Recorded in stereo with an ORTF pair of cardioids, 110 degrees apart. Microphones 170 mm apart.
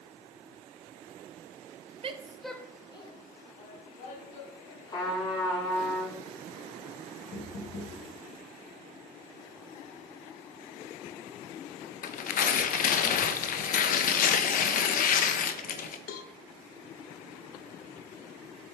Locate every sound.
2.0 s a woman speaking: 35° right, 0.7 m; by 4.8 s 45° left, 3.5 m
4.9 s a trumpet: 25° left, 4.5 m
7.3 s knocking: 50° left, 1.8 m
12.0 s tearing paper: 55° left, 0.9 m
16.1 s a cowbell: 60° left, 0.8 m